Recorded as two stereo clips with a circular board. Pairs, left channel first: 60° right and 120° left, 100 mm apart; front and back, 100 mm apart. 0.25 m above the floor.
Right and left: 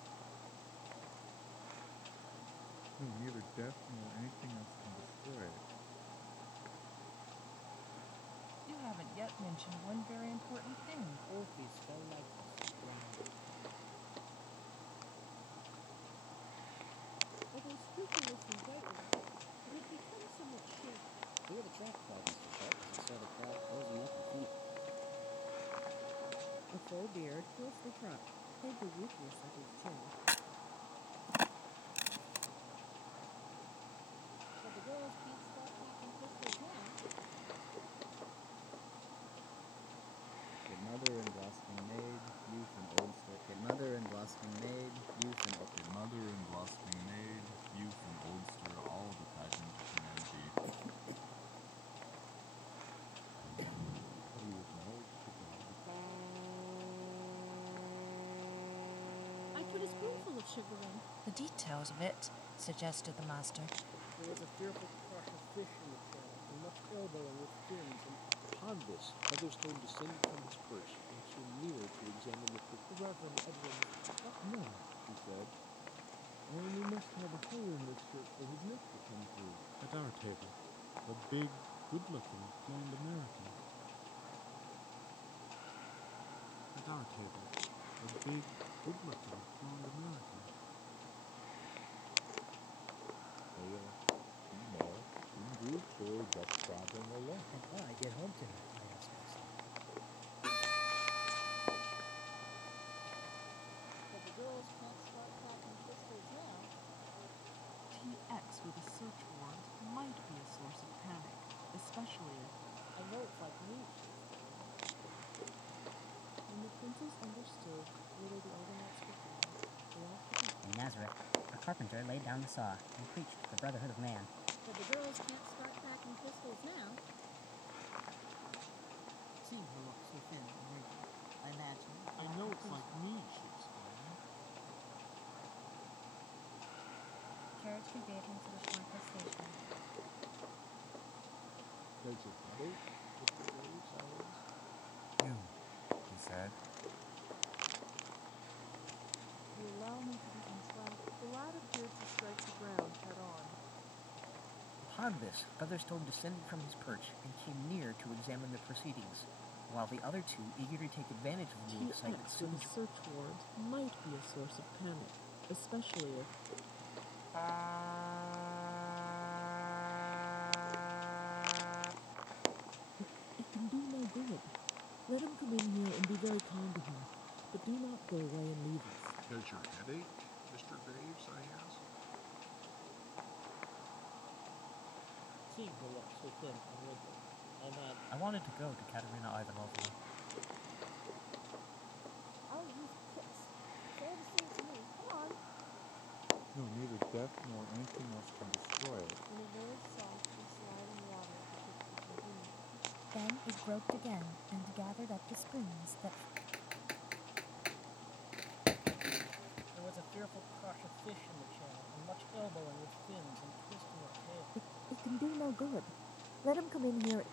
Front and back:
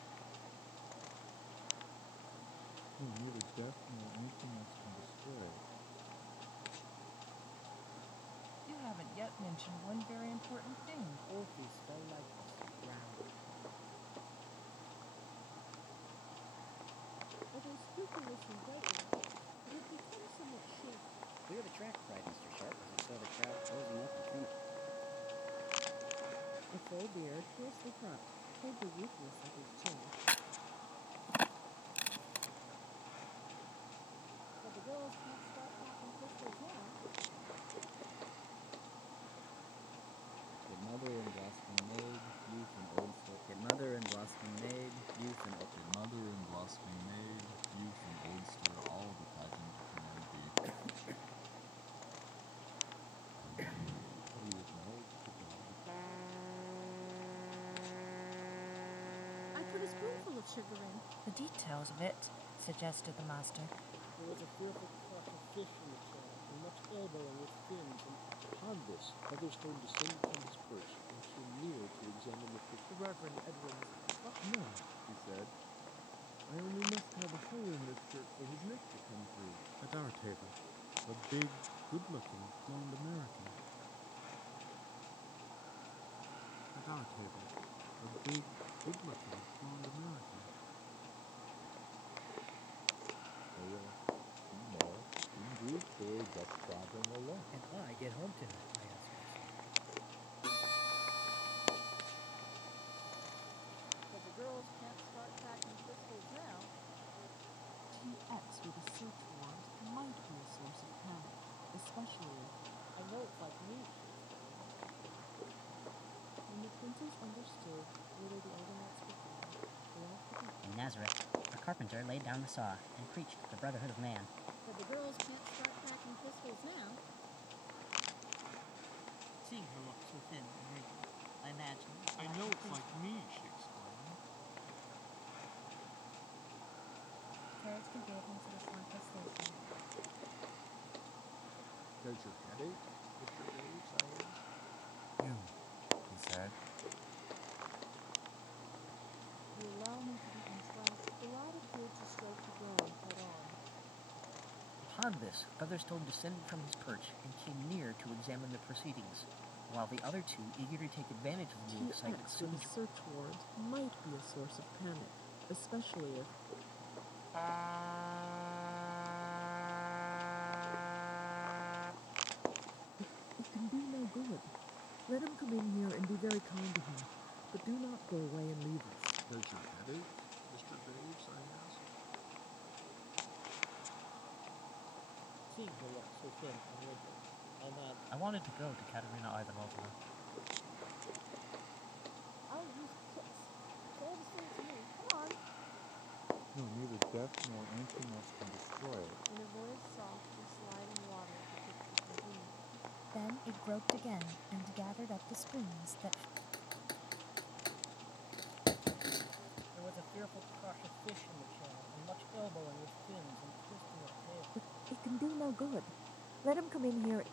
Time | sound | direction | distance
3.0 | a man speaking | straight ahead | ?
8.7 | a woman speaking | 60° left | ?
11.3 | a man speaking | 130° left | ?
17.5 | a woman speaking | 35° right | ?
21.5 | a man speaking | 105° left | ?
23.5 | a violin | 120° left | ?
26.7 | a woman speaking | 130° right | ?
30.3 | a crack | 65° left | ?
34.6 | a woman speaking | 115° left | ?
40.7 | a man speaking | straight behind | ?
43.5 | a man speaking | 65° left | ?
45.8 | a man speaking | straight behind | ?
50.6 | a cough | 105° left | ?
54.3 | a man speaking | 125° right | ?
55.9 | a trumpet | 115° left | ?
59.5 | a woman speaking | 135° left | ?
61.3 | a woman speaking | 20° left | ?
64.2 | a man speaking | 5° right | ?
68.4 | a man speaking | 25° left | ?
72.9 | a woman speaking | 115° left | ?
74.4 | a man speaking | 120° left | ?
79.8 | a man speaking | 140° left | ?
86.8 | a man speaking | 35° right | ?
93.6 | a man speaking | 120° right | ?
97.5 | a man speaking | 110° right | ?
100.4 | a violin | 20° left | ?
104.1 | a woman speaking | 75° right | ?
107.9 | a woman speaking | 160° right | ?
113.0 | a man speaking | 150° left | ?
116.5 | a woman speaking | 155° left | ?
120.6 | a man speaking | 100° right | ?
124.7 | a woman speaking | 30° right | ?
129.4 | a man speaking | 80° left | ?
132.2 | a man speaking | 80° right | ?
137.5 | a woman speaking | 165° right | ?
142.0 | a man speaking | 90° left | ?
145.2 | a man speaking | 25° right | ?
149.6 | a woman speaking | 120° right | ?
151.2 | a woman speaking | 175° right | ?
154.8 | a man speaking | 115° right | ?
161.7 | a woman speaking | 35° right | ?
167.3 | a trumpet | 90° right | ?
173.0 | a woman speaking | 55° right | ?
179.3 | a man speaking | 20° left | ?
185.5 | a man speaking | 35° right | ?
188.1 | a man speaking | 110° right | ?
192.5 | a woman speaking | 140° left | ?
196.5 | a man speaking | 125° right | ?
199.3 | a woman speaking | 65° right | ?
203.1 | a woman speaking | 100° left | ?
206.4 | typing on a keyboard | 40° left | ?
209.7 | a man speaking | 150° right | ?
214.6 | a woman speaking | 115° right | ?